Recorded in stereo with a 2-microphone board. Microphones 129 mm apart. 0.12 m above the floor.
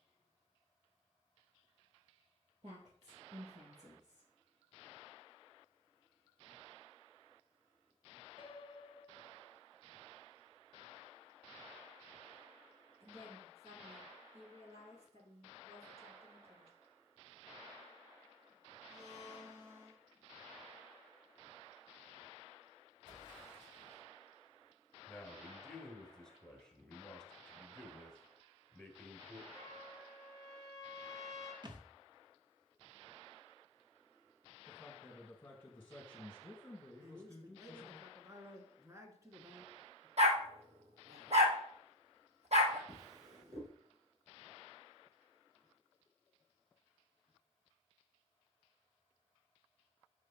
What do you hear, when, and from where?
2.6 s a woman speaking: 65° right (ahead or behind), 3 m
8.4 s a piano: 45° left (ahead or behind), 0.5 m
13.0 s a woman speaking: 55° right (ahead or behind), 3 m
18.9 s a blender: 75° right (ahead or behind), 4 m
23.0 s an explosion: 80° right, 4 m
25.1 s a man speaking: 5° left (ahead or behind), 1.5 m
29.5 s a trumpet: 25° left (ahead or behind), 1.5 m
31.6 s a thud: 40° right (ahead or behind), 1.0 m
34.7 s a man speaking: 15° left (ahead or behind), 1.5 m
37.0 s a man speaking: 25° right (ahead or behind), 1.1 m
40.2 s a dog barking: 65° right (ahead or behind), 1.4 m
42.9 s a drawer: 30° right (ahead or behind), 3.5 m